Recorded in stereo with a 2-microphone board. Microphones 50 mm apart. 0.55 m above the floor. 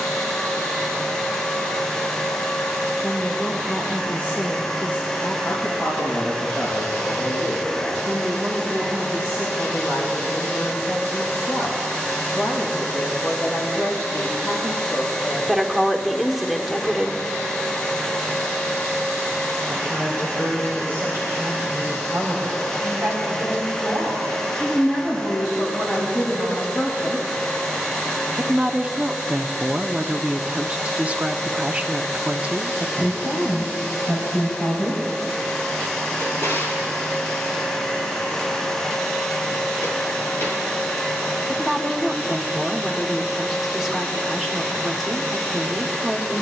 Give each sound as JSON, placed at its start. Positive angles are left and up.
{"t": 3.0, "sound": "a woman speaking", "side_deg": 40, "distance_m": 1.3}
{"t": 5.5, "sound": "a man speaking", "side_deg": 30, "distance_m": 4.0}
{"t": 8.0, "sound": "a woman speaking", "side_deg": -30, "distance_m": 4.5}
{"t": 9.6, "sound": "a woman speaking", "side_deg": 25, "distance_m": 5.5}
{"t": 15.5, "sound": "a woman speaking", "side_deg": -5, "distance_m": 1.2}
{"t": 19.7, "sound": "a woman speaking", "side_deg": -45, "distance_m": 3.5}
{"t": 24.6, "sound": "a woman speaking", "side_deg": 20, "distance_m": 4.0}
{"t": 28.4, "sound": "a woman speaking", "side_deg": -25, "distance_m": 0.8}
{"t": 33.0, "sound": "a woman speaking", "side_deg": 0, "distance_m": 4.0}
{"t": 36.2, "sound": "a drawer", "side_deg": 45, "distance_m": 4.5}
{"t": 41.5, "sound": "a woman speaking", "side_deg": -5, "distance_m": 1.5}